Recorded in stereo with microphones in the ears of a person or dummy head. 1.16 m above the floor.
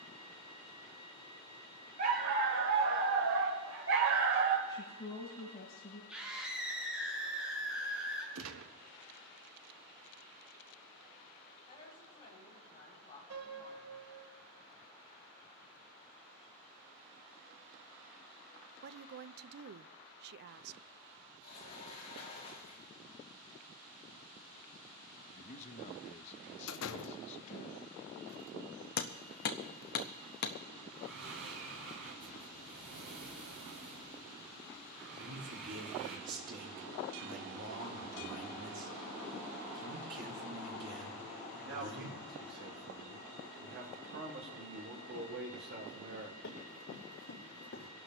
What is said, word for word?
Tu close your destiny. What are you going to do? She asked. The reason now is Can you forgive my mistake, my long blindness? Can you care for me again? Now, you, she said, you have to promise me you won't go away to South America.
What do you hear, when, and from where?
2.0 s a dog barking: 50° right (ahead or behind), 2.0 m; by 4.6 s 65° right (ahead or behind), 2 m
4.7 s a woman speaking: 30° left (ahead or behind), 6.5 m
6.1 s a scream: 5° right (ahead or behind), 1.4 m
8.3 s a gunshot: 80° right, 1.2 m
11.7 s a woman speaking: 25° left (ahead or behind), 8 m
13.3 s a piano: 85° right, 3.5 m
18.8 s a woman speaking: 60° right (ahead or behind), 0.5 m
21.4 s a sliding door: 35° left (ahead or behind), 4.5 m
25.3 s a man speaking: 40° left (ahead or behind), 0.8 m
26.7 s a door slam: 75° left (ahead or behind), 0.7 m
29.0 s hammering: 55° left (ahead or behind), 0.8 m
30.9 s breathing: 70° right (ahead or behind), 2.5 m
35.2 s a man speaking: 60° right (ahead or behind), 2.5 m
41.6 s a man speaking: 65° right (ahead or behind), 3 m
46.4 s running footsteps: 70° left (ahead or behind), 5.5 m; by 47.9 s 60° left (ahead or behind), 5 m